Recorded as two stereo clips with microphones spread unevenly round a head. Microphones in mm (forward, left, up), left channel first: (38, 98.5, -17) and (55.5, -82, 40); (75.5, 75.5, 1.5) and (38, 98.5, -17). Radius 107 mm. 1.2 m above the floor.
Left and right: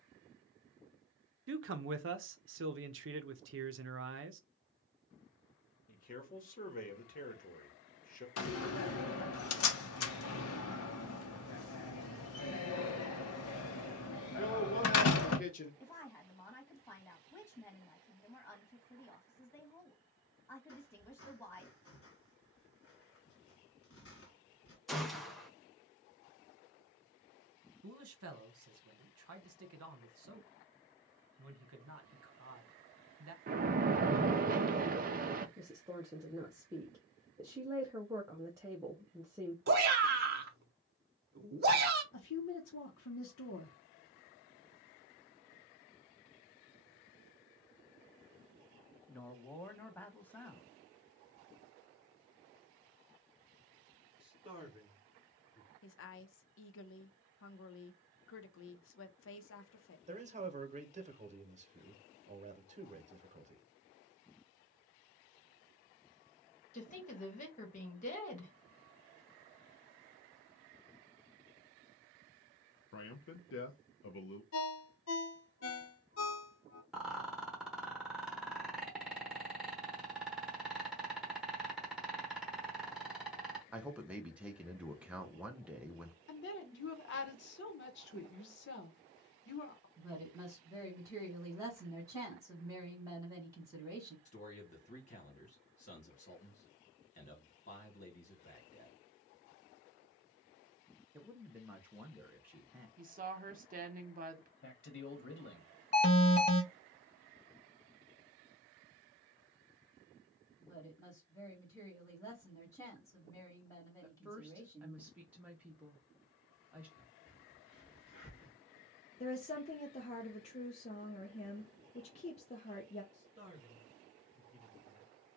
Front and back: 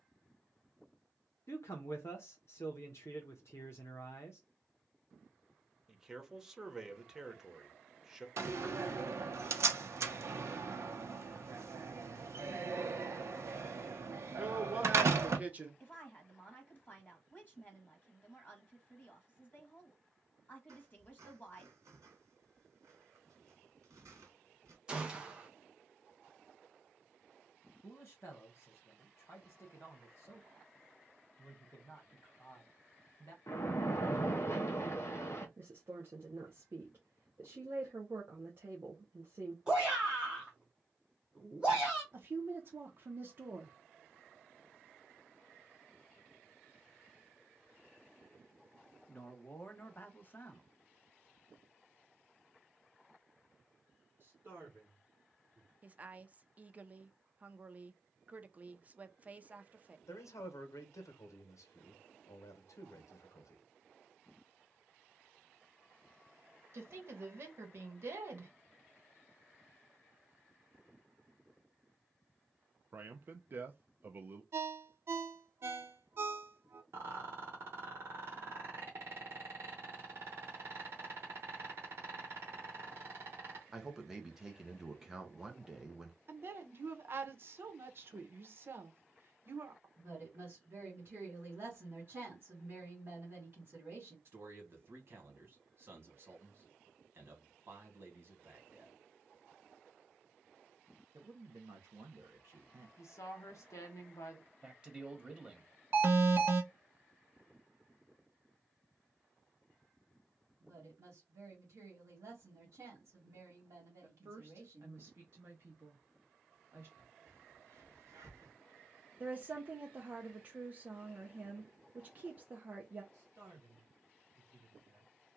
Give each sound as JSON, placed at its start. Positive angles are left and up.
{"t": 1.5, "sound": "a man speaking", "azimuth_deg": -85, "distance_m": 0.6}
{"t": 5.9, "sound": "a man speaking", "azimuth_deg": 85, "distance_m": 1.0}
{"t": 8.4, "sound": "a door slam", "azimuth_deg": 120, "distance_m": 0.8}
{"t": 14.4, "sound": "a man speaking", "azimuth_deg": 120, "distance_m": 1.0}
{"t": 15.8, "sound": "a woman speaking", "azimuth_deg": 25, "distance_m": 1.0}
{"t": 20.7, "sound": "a squeak", "azimuth_deg": 140, "distance_m": 1.8}
{"t": 24.9, "sound": "a gunshot", "azimuth_deg": 165, "distance_m": 0.6}
{"t": 27.8, "sound": "a man speaking", "azimuth_deg": -110, "distance_m": 0.8}
{"t": 33.5, "sound": "a splash", "azimuth_deg": -45, "distance_m": 0.5}
{"t": 35.6, "sound": "a woman speaking", "azimuth_deg": -165, "distance_m": 0.5}
{"t": 39.7, "sound": "a shout", "azimuth_deg": -135, "distance_m": 0.6}
{"t": 42.1, "sound": "a woman speaking", "azimuth_deg": 110, "distance_m": 0.7}
{"t": 49.1, "sound": "a man speaking", "azimuth_deg": 15, "distance_m": 1.0}
{"t": 54.2, "sound": "a man speaking", "azimuth_deg": -155, "distance_m": 1.3}
{"t": 55.8, "sound": "a woman speaking", "azimuth_deg": 90, "distance_m": 0.7}
{"t": 60.1, "sound": "a man speaking", "azimuth_deg": -25, "distance_m": 1.0}
{"t": 66.7, "sound": "a woman speaking", "azimuth_deg": 145, "distance_m": 1.3}
{"t": 72.9, "sound": "a man speaking", "azimuth_deg": 110, "distance_m": 0.5}
{"t": 74.5, "sound": "a ringtone", "azimuth_deg": 120, "distance_m": 0.8}
{"t": 76.9, "sound": "a rattle", "azimuth_deg": -150, "distance_m": 1.0}
{"t": 83.7, "sound": "a man speaking", "azimuth_deg": 170, "distance_m": 0.6}
{"t": 86.3, "sound": "a woman speaking", "azimuth_deg": 120, "distance_m": 0.9}
{"t": 90.0, "sound": "a woman speaking", "azimuth_deg": -165, "distance_m": 1.6}
{"t": 94.2, "sound": "a man speaking", "azimuth_deg": 140, "distance_m": 1.5}
{"t": 101.1, "sound": "a man speaking", "azimuth_deg": -170, "distance_m": 0.6}
{"t": 103.0, "sound": "a woman speaking", "azimuth_deg": -40, "distance_m": 1.0}
{"t": 104.6, "sound": "a man speaking", "azimuth_deg": 80, "distance_m": 1.1}
{"t": 105.9, "sound": "an alarm", "azimuth_deg": 140, "distance_m": 1.3}
{"t": 110.6, "sound": "a woman speaking", "azimuth_deg": 170, "distance_m": 1.5}
{"t": 114.0, "sound": "a woman speaking", "azimuth_deg": -170, "distance_m": 1.0}
{"t": 117.0, "sound": "a crack", "azimuth_deg": 160, "distance_m": 1.2}
{"t": 119.2, "sound": "a woman speaking", "azimuth_deg": 130, "distance_m": 0.6}
{"t": 123.1, "sound": "a man speaking", "azimuth_deg": -145, "distance_m": 1.5}